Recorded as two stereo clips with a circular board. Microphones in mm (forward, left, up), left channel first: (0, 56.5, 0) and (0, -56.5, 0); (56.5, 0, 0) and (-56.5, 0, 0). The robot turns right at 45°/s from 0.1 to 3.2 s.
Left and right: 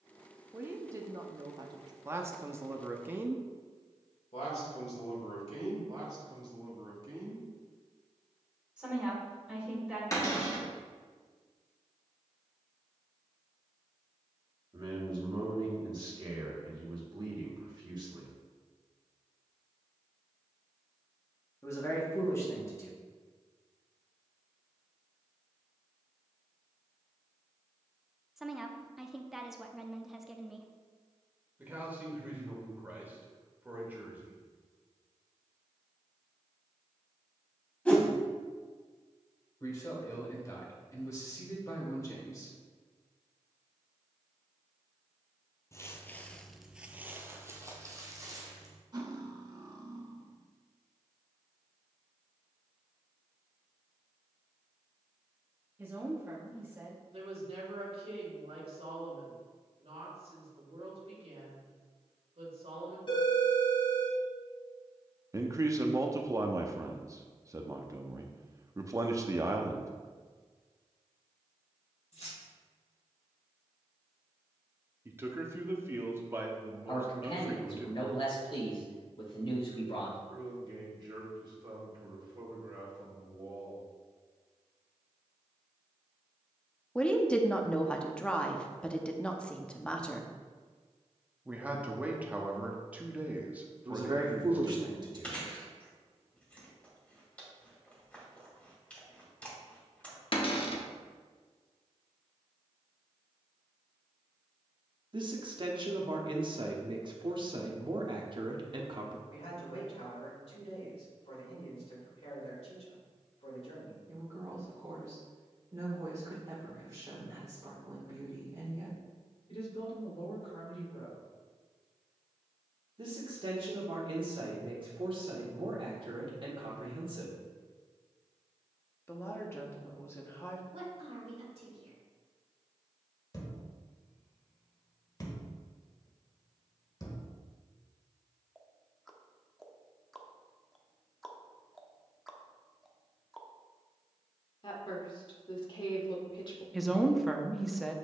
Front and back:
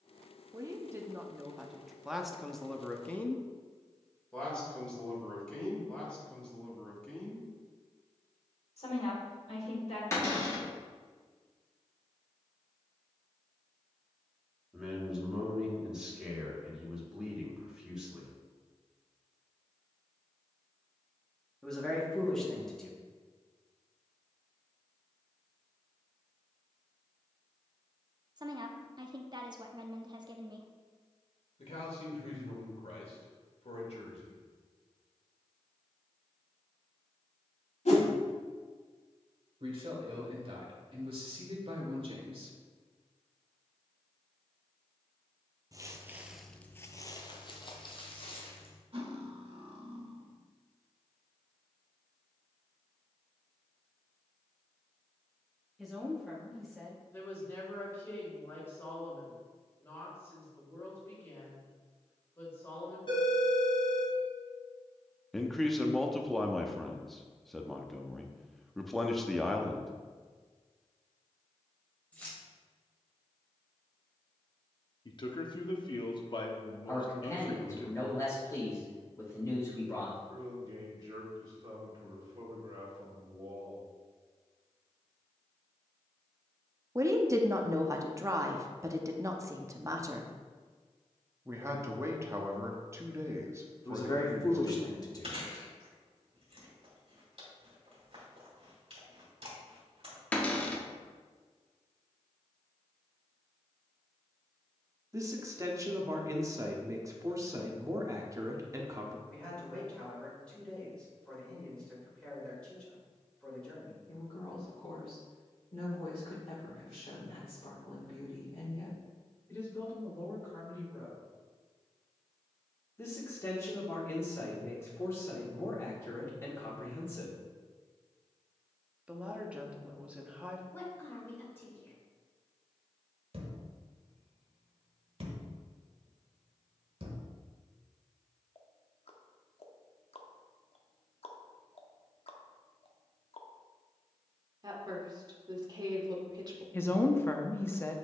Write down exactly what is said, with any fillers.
William did not know how to draw. Last comes the lover of gain. Last comes the lover of gain. Last comes the lover of gain. Summing up, I think that the man was moaning and scared, and he was bleeding profusely. It was a very foolish thing to do. Summing up, I think that is what Redmond has given me. The calcium tritium in Christ for eternity. Reed fell ill and died, and was succeeded by one James. His own firm, he said, "There was never a king like Solomon, not since the world began, but Solomon..." "Increase and multiply, my friends," said Montgomery. "Replenish the island." He took her through the fields by the most Our companions were no less pleased with the news we brought. Burlingame jerked his thumb to her photograph on the wall. William did not know how to drive, but it did not seem to matter. We had to wait, however, two days. It was a very foolish thing to do. This extension of our insight makes foresight more accurate and comprehensible. We had to wait, however, two days for the Indians to prepare their chicha for the journey. They were girls, of course. No boys could ever have shown that sparkling beauty, and yet... It is built on the Lower Carmody Road. This extension of our insight makes foresight more accurate and comprehensive. The latter gentleman was in high... What are we up to here? At first, this cave looked pitch black. His own firm, he said,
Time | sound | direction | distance
0.5 | a woman speaking | 150° right | 0.6 m
2.0 | a man speaking | 105° right | 0.5 m
4.3 | a man speaking | 80° left | 2.5 m
5.9 | a man speaking | 75° right | 1.2 m
8.8 | a woman speaking | 10° right | 2 m
10.1 | a cupboard door | 50° left | 1.4 m
14.7 | a man speaking | 100° right | 1.5 m
21.6 | a man speaking | 80° left | 1.2 m
28.4 | a woman speaking | 175° right | 0.6 m
31.6 | a man speaking | 15° right | 1.7 m
37.9 | a whoosh | 10° left | 1.6 m
39.6 | a man speaking | 150° left | 1.8 m
45.7 | footsteps | 140° left | 0.8 m
48.9 | cutlery clinking | 145° right | 1.0 m
55.8 | a woman speaking | 90° right | 0.9 m
57.1 | a woman speaking | 65° right | 2.5 m
63.1 | a phone ringing | 45° left | 2.5 m
65.3 | a man speaking | 85° right | 0.6 m
72.1 | keys jangling | 75° left | 2.5 m
75.0 | a man speaking | 30° right | 0.8 m
76.9 | a man speaking | 60° left | 2.5 m
80.3 | a man speaking | 130° right | 1.7 m
87.0 | a woman speaking | 165° left | 0.5 m
91.5 | a man speaking | 150° right | 0.8 m
93.8 | a man speaking | 50° right | 1.3 m
95.2 | chewing | 165° left | 2.0 m
100.3 | a cupboard door | 75° left | 0.8 m
105.1 | a man speaking | 125° right | 0.9 m
109.3 | a man speaking | 80° left | 2.5 m
114.1 | a woman speaking | 40° right | 1.6 m
119.5 | a woman speaking | 65° left | 2.5 m
123.0 | a man speaking | 60° right | 1.8 m
129.1 | a woman speaking | 120° left | 0.9 m
130.7 | a woman speaking | 70° right | 1.9 m
133.3 | a thud | 145° left | 1.1 m
138.6 | ticking | straight ahead | 0.7 m
144.6 | a woman speaking | 130° left | 1.3 m
146.7 | a woman speaking | 5° right | 0.6 m